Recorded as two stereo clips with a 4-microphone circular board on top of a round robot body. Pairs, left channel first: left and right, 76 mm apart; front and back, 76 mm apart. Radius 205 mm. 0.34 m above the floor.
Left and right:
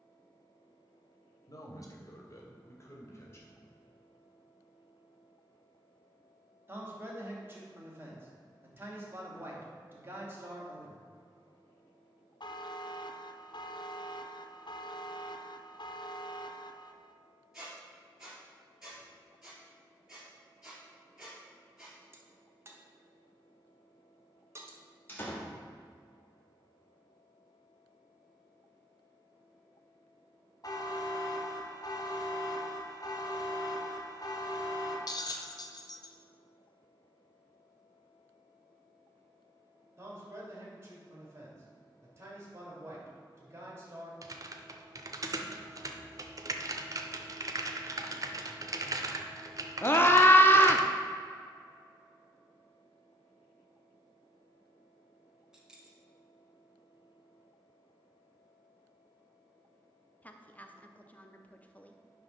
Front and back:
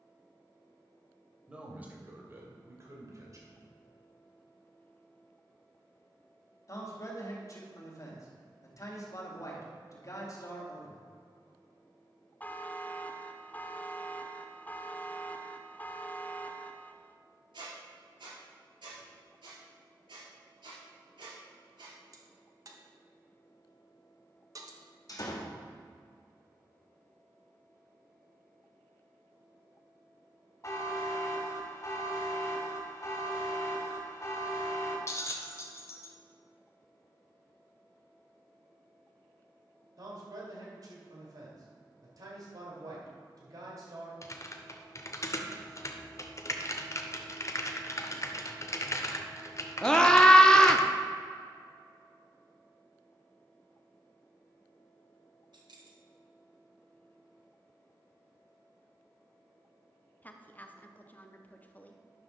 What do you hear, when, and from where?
1.5 s a man speaking: 105° left, 1.9 m; by 3.6 s 145° left, 3 m
6.7 s a man speaking: 35° right, 2.5 m
12.4 s a buzzer: 70° left, 0.5 m
17.5 s a squeak: 175° right, 3 m
22.1 s a crack: 145° right, 1.3 m
25.1 s a door slam: 30° left, 1.7 m
30.6 s a buzzer: 50° left, 1.5 m
35.1 s a bell: 55° left, 0.7 m
40.0 s a man speaking: 150° right, 2.5 m
44.2 s typing on a keyboard: 50° right, 0.8 m
49.8 s a scream: 70° left, 1.1 m
55.5 s keys jangling: 170° right, 1.5 m
60.2 s a woman speaking: 45° left, 1.0 m